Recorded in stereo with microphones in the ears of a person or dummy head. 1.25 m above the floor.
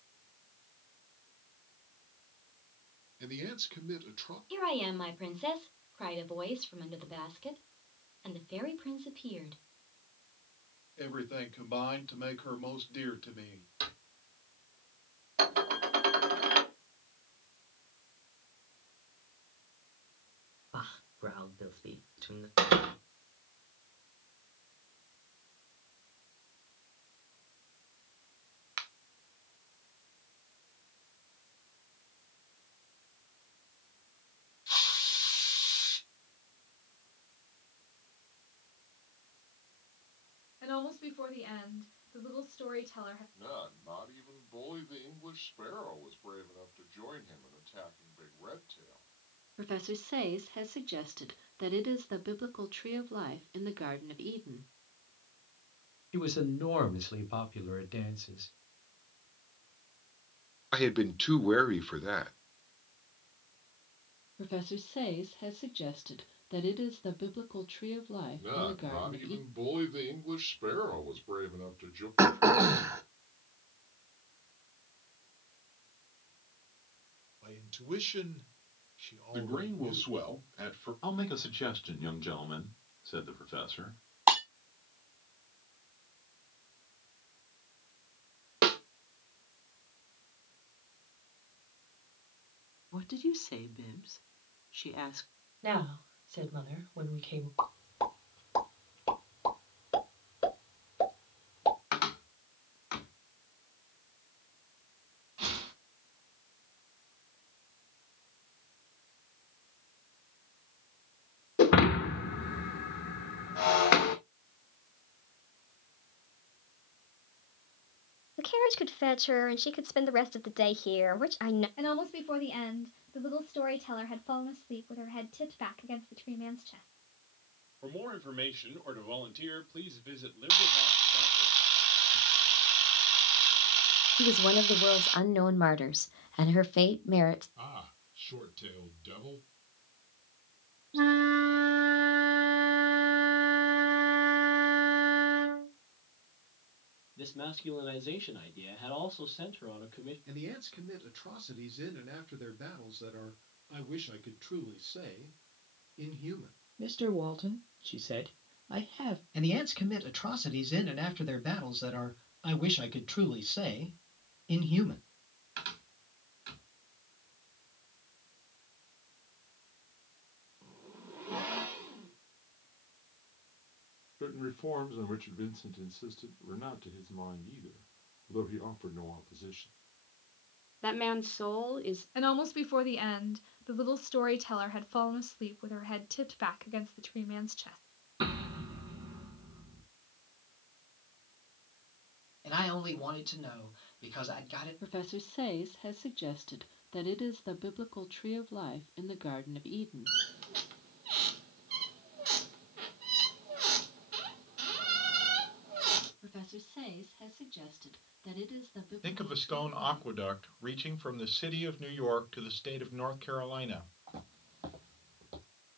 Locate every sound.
3.2 s a man speaking: 50° right (ahead or behind), 1.5 m
4.5 s a woman speaking: centre (ahead or behind), 2.5 m
11.0 s a man speaking: 60° left (ahead or behind), 2 m
13.8 s footsteps: 45° right (ahead or behind), 2.5 m
15.4 s dishes clattering: 50° right (ahead or behind), 1.5 m
20.7 s a man speaking: 80° right, 1.8 m
22.6 s a door slam: 70° right (ahead or behind), 1.2 m
28.8 s a finger snap: 55° right (ahead or behind), 0.7 m
34.7 s a hiss: 25° left (ahead or behind), 1.7 m
40.6 s a woman speaking: 65° left (ahead or behind), 1.2 m
43.3 s a man speaking: 20° left (ahead or behind), 4 m
49.6 s a woman speaking: 60° right (ahead or behind), 0.9 m
56.1 s a man speaking: 65° left (ahead or behind), 1.2 m
60.7 s a man speaking: centre (ahead or behind), 0.9 m
64.4 s a woman speaking: 40° left (ahead or behind), 0.9 m
68.4 s a man speaking: 30° right (ahead or behind), 4 m
72.2 s throat clearing: 15° right (ahead or behind), 0.7 m
77.4 s a man speaking: 35° right (ahead or behind), 1.2 m
79.3 s a man speaking: 15° right (ahead or behind), 3 m
81.0 s a man speaking: 25° left (ahead or behind), 2.5 m
84.3 s breaking glass: 10° right (ahead or behind), 1.5 m
88.6 s a snare drum: 55° right (ahead or behind), 0.7 m
92.9 s a woman speaking: 80° left, 1.0 m
95.6 s a woman speaking: 50° right (ahead or behind), 2.5 m
97.6 s a pop: 25° left (ahead or behind), 4 m
101.9 s a cupboard door: 55° left (ahead or behind), 0.6 m
105.4 s a whoosh: 30° right (ahead or behind), 3.5 m
111.6 s breaking glass: 60° left (ahead or behind), 0.9 m
118.4 s a woman speaking: 75° left (ahead or behind), 0.5 m
121.8 s a woman speaking: 45° left (ahead or behind), 0.8 m
127.8 s a man speaking: 15° right (ahead or behind), 2.5 m
130.5 s a camera shutter: 60° right (ahead or behind), 0.6 m
134.2 s a woman speaking: 75° left (ahead or behind), 0.8 m
137.6 s a man speaking: 30° right (ahead or behind), 4 m
140.9 s a flute: 65° right (ahead or behind), 0.9 m
147.2 s a man speaking: 15° left (ahead or behind), 3.5 m
150.3 s a man speaking: 50° right (ahead or behind), 0.9 m
156.8 s a man speaking: 25° right (ahead or behind), 0.8 m
159.3 s a man speaking: centre (ahead or behind), 4 m
165.6 s a cupboard door: 60° right (ahead or behind), 2.5 m
170.6 s a zipper: 10° right (ahead or behind), 0.7 m
174.2 s a man speaking: 40° left (ahead or behind), 1.3 m
180.8 s a woman speaking: 10° left (ahead or behind), 1.1 m
182.2 s a woman speaking: 80° left, 0.6 m
188.2 s an explosion: 20° right (ahead or behind), 2.5 m
192.4 s a man speaking: 30° left (ahead or behind), 3 m
194.8 s a woman speaking: 25° left (ahead or behind), 0.5 m
200.1 s a squeak: 45° right (ahead or behind), 0.9 m
206.2 s a woman speaking: centre (ahead or behind), 3.5 m
209.0 s a man speaking: 5° left (ahead or behind), 1.8 m
214.1 s footsteps: 25° right (ahead or behind), 2.5 m; by 215.4 s 40° right (ahead or behind), 3 m